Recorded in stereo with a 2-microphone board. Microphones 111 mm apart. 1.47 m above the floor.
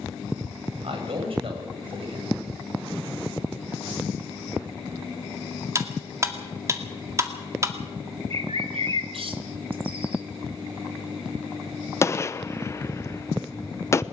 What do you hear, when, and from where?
0.8 s a man speaking: 55° right (ahead or behind), 7 m
5.8 s cutlery clinking: 30° right (ahead or behind), 2 m
8.3 s a bird: 60° right (ahead or behind), 2 m
12.0 s a gunshot: 25° left (ahead or behind), 0.8 m